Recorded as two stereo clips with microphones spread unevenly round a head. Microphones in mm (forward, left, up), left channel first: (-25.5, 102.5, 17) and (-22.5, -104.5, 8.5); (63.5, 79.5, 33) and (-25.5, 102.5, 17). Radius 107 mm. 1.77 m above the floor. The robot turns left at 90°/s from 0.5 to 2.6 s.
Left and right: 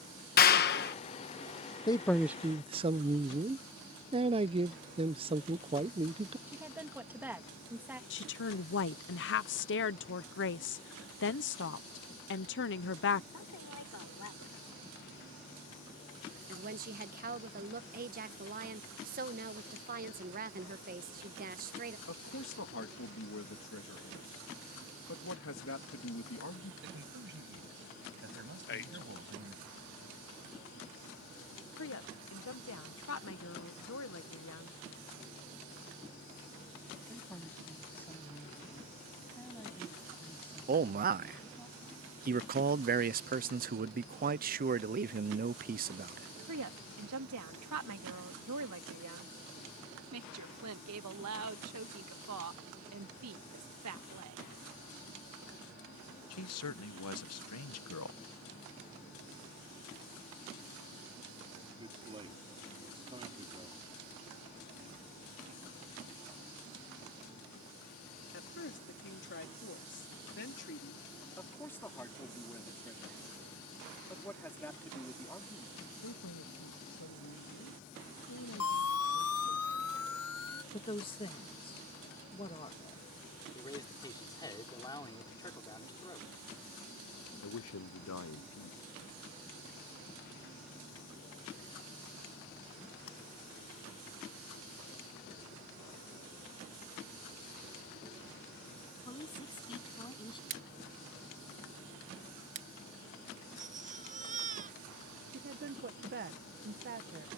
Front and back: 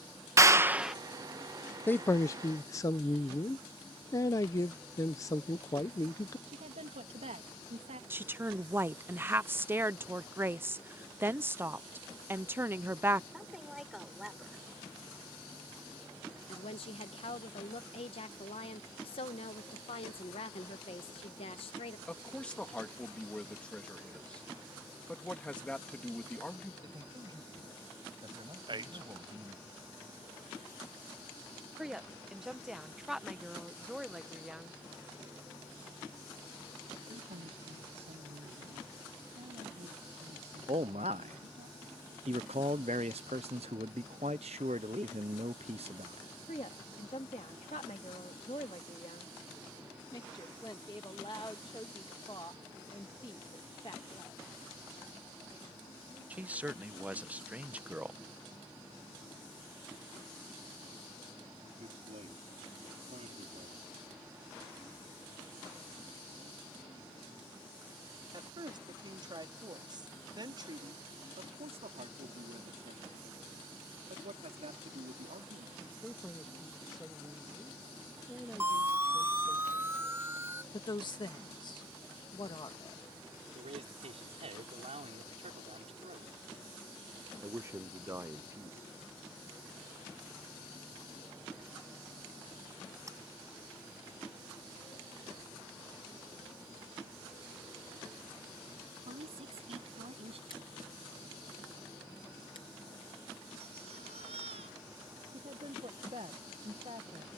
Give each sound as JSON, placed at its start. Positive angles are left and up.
{"t": 0.4, "sound": "a clap", "azimuth_deg": 110}
{"t": 1.9, "sound": "a man speaking", "azimuth_deg": 35}
{"t": 6.5, "sound": "a woman speaking", "azimuth_deg": -170}
{"t": 8.1, "sound": "a woman speaking", "azimuth_deg": 95}
{"t": 13.3, "sound": "a woman speaking", "azimuth_deg": 80}
{"t": 16.5, "sound": "a woman speaking", "azimuth_deg": -35}
{"t": 22.1, "sound": "a man speaking", "azimuth_deg": 60}
{"t": 26.8, "sound": "a man speaking", "azimuth_deg": -125}
{"t": 28.7, "sound": "a man speaking", "azimuth_deg": 130}
{"t": 31.8, "sound": "a woman speaking", "azimuth_deg": 75}
{"t": 37.1, "sound": "a man speaking", "azimuth_deg": 170}
{"t": 40.7, "sound": "a man speaking", "azimuth_deg": -135}
{"t": 46.5, "sound": "a woman speaking", "azimuth_deg": -70}
{"t": 50.1, "sound": "a woman speaking", "azimuth_deg": -80}
{"t": 56.3, "sound": "a man speaking", "azimuth_deg": 90}
{"t": 61.8, "sound": "a man speaking", "azimuth_deg": -155}
{"t": 68.3, "sound": "a woman speaking", "azimuth_deg": 125}
{"t": 71.4, "sound": "a man speaking", "azimuth_deg": 170}
{"t": 76.0, "sound": "a man speaking", "azimuth_deg": 75}
{"t": 78.6, "sound": "a siren", "azimuth_deg": 100}
{"t": 80.7, "sound": "a woman speaking", "azimuth_deg": 25}
{"t": 83.5, "sound": "a man speaking", "azimuth_deg": 160}
{"t": 87.4, "sound": "a man speaking", "azimuth_deg": 100}
{"t": 93.1, "sound": "tapping", "azimuth_deg": 110}
{"t": 99.0, "sound": "a woman speaking", "azimuth_deg": 160}
{"t": 100.5, "sound": "scissors", "azimuth_deg": -80}
{"t": 103.6, "sound": "a baby crying", "azimuth_deg": -145}
{"t": 105.3, "sound": "a woman speaking", "azimuth_deg": -135}